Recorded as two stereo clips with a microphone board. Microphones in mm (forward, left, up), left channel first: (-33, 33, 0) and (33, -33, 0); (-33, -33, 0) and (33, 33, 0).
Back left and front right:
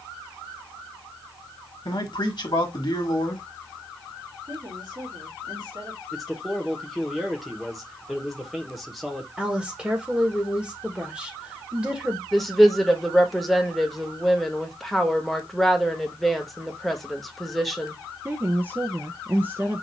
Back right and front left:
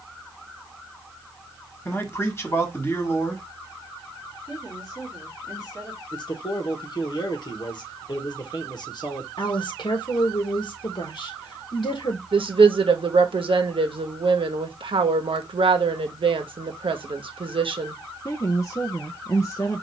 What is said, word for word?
Can I preach about the dear Lord? Moving the server instead of... Its deplorable peculiarity was that it was the faintness of solid... Alice carefully released the brush and did her... This visit of the representatives of women with power marked rather an advance in the president's position. Moving the silver instead of...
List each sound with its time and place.
1.9 s a man speaking: 165° left, 1.4 m
4.5 s a woman speaking: 90° right, 3 m
6.1 s a man speaking: 135° right, 1.2 m
9.4 s a woman speaking: 120° right, 1.4 m
12.3 s a woman speaking: 45° left, 1.0 m
18.2 s a woman speaking: 100° right, 0.6 m